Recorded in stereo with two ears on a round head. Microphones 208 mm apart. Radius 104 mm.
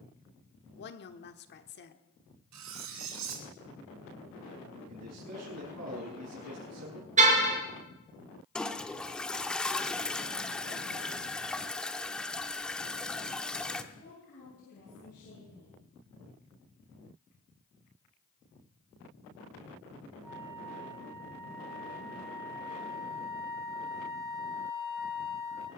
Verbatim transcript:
One young muskrat said. In the discussion that followed, he suggested several...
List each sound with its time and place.
0.8 s a woman speaking: 45° left (ahead or behind), 1.3 m
2.5 s cutlery clinking: 85° right, 3 m
4.9 s a man speaking: 75° right (ahead or behind), 5.5 m
7.2 s a car horn: 30° right (ahead or behind), 3.5 m
8.6 s a toilet flushing: 5° left (ahead or behind), 1.0 m
13.9 s a woman speaking: 45° left (ahead or behind), 9 m
20.2 s a flute: 15° right (ahead or behind), 3.5 m